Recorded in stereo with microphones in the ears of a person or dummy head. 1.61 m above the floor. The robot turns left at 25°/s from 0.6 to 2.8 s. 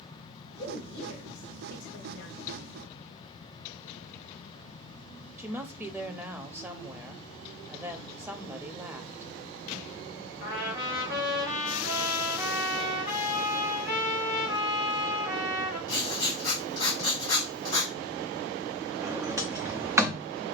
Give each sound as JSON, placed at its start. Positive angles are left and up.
{"t": 0.6, "sound": "a woman speaking", "azimuth_deg": 145, "distance_m": 1.0}
{"t": 5.4, "sound": "a woman speaking", "side_deg": -15, "distance_m": 0.5}
{"t": 10.4, "sound": "a trumpet", "side_deg": -5, "distance_m": 2.5}
{"t": 15.9, "sound": "writing", "side_deg": 25, "distance_m": 1.9}
{"t": 19.0, "sound": "a sliding door", "side_deg": -15, "distance_m": 0.6}